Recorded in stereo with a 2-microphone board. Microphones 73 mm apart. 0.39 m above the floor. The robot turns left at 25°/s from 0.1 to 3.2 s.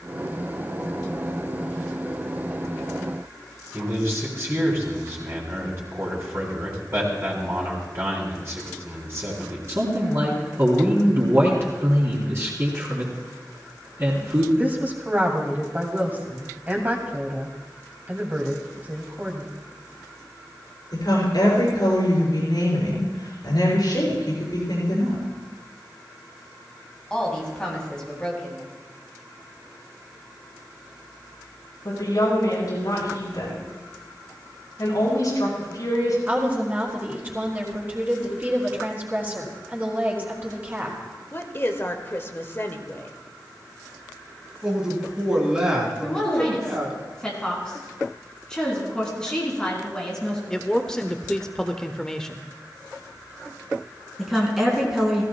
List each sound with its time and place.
3.7 s a man speaking: 30° right (ahead or behind), 3 m
9.7 s a man speaking: 30° right (ahead or behind), 3 m
14.5 s a woman speaking: 25° right (ahead or behind), 2 m
20.9 s a woman speaking: 65° left (ahead or behind), 6 m
27.1 s a woman speaking: 10° left (ahead or behind), 3 m
31.9 s a woman speaking: 60° left (ahead or behind), 4 m
36.3 s a woman speaking: 25° right (ahead or behind), 3.5 m
41.3 s a woman speaking: 30° left (ahead or behind), 1.1 m
44.6 s a man speaking: 10° right (ahead or behind), 3.5 m
46.0 s a woman speaking: 10° left (ahead or behind), 4 m
50.5 s a man speaking: 10° left (ahead or behind), 0.8 m
54.2 s a woman speaking: 5° right (ahead or behind), 3.5 m